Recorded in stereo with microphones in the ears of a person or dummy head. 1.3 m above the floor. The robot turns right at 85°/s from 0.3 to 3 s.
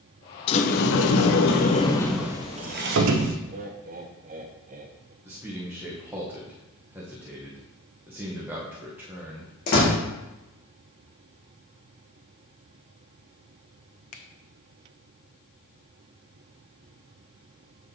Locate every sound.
0.5 s a sliding door: 30° left, 0.6 m; by 3.4 s 115° right, 0.6 m
3.5 s laughter: 35° right (ahead or behind), 0.9 m
5.2 s a man speaking: 5° right (ahead or behind), 0.9 m
9.7 s a door slam: 50° left (ahead or behind), 1.8 m
14.1 s a finger snap: 45° left (ahead or behind), 0.6 m